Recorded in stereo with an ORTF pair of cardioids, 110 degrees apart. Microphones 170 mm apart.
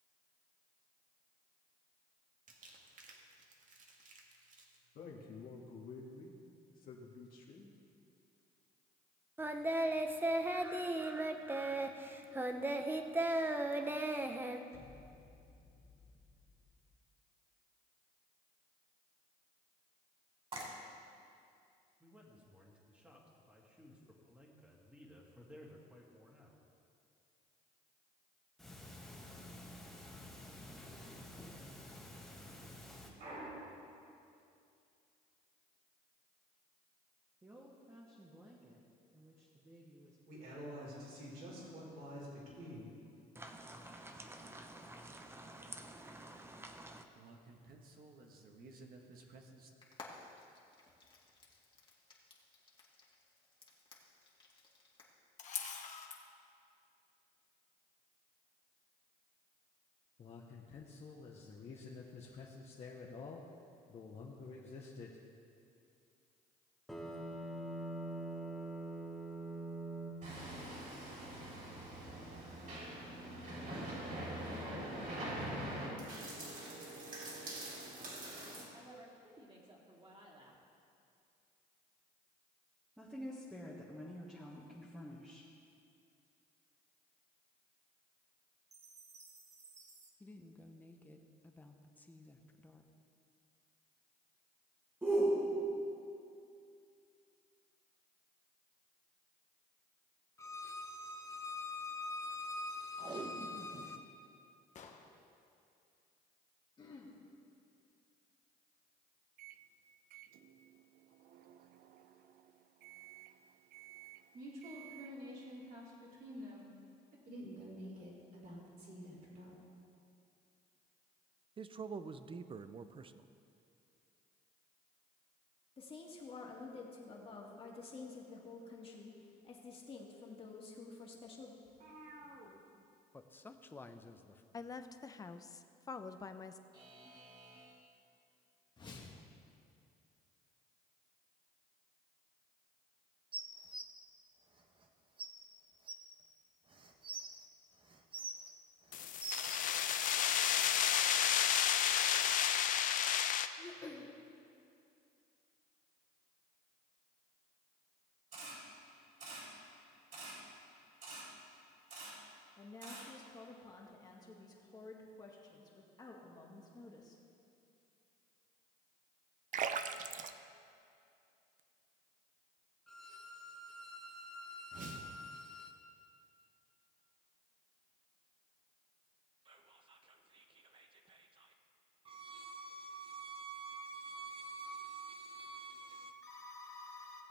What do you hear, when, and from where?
2.5 s crumpling: 50° right, 1.7 m
5.0 s a man speaking: 60° left, 1.9 m
9.4 s singing: 10° right, 0.7 m
14.7 s an explosion: 15° left, 2 m
20.5 s frying: 35° right, 3.5 m
22.0 s a man speaking: 5° right, 2.5 m
28.6 s ticking: straight ahead, 1.8 m
33.2 s a clunk: 65° right, 4 m
37.4 s a woman speaking: 15° right, 1.3 m
40.3 s a man speaking: 60° right, 4.5 m
43.4 s frying: 15° right, 0.7 m
47.1 s a man speaking: 60° right, 1.3 m
49.8 s frying: 30° left, 2 m
55.4 s a camera shutter: 50° left, 1.3 m
60.2 s a man speaking: 40° left, 1.1 m
66.9 s a piano: straight ahead, 1.6 m
70.2 s hammering: 55° right, 4.5 m
76.0 s dripping: 50° right, 3.5 m
78.7 s a woman speaking: 30° right, 3 m
83.0 s a woman speaking: 5° right, 1.6 m
88.7 s a chime: 40° right, 1.2 m
90.2 s a woman speaking: 10° left, 1.0 m
95.0 s a shout: 10° right, 1.2 m
100.4 s a violin: 15° left, 0.8 m
103.0 s tape being pulled: 30° right, 0.8 m
104.8 s an explosion: 45° left, 1.2 m
106.8 s throat clearing: 30° left, 2.0 m
109.4 s a microwave: 65° right, 0.5 m
114.3 s a woman speaking: 60° right, 3 m
117.2 s a woman speaking: 55° right, 4.5 m
121.6 s a man speaking: 30° right, 0.5 m
125.8 s a woman speaking: 35° left, 2 m
131.7 s a cat meowing: 55° right, 2.5 m
133.1 s a man speaking: 15° left, 0.7 m
134.5 s a woman speaking: 20° left, 0.6 m
136.7 s a buzzer: 25° right, 2.5 m
138.8 s a whoosh: 30° left, 1.4 m
143.3 s dishes clattering: 30° right, 0.9 m
148.9 s keys jangling: 55° left, 0.5 m
153.6 s throat clearing: 20° left, 1.8 m
158.3 s a camera shutter: 50° right, 4.5 m
162.6 s a woman speaking: 25° left, 2 m
169.5 s a splash: 50° right, 0.6 m
172.9 s a violin: 5° left, 1.1 m
174.7 s a whoosh: 50° right, 1.0 m
179.4 s whispering: 30° right, 1.1 m
182.1 s a violin: 30° right, 0.7 m
186.2 s a phone ringing: 20° left, 2.5 m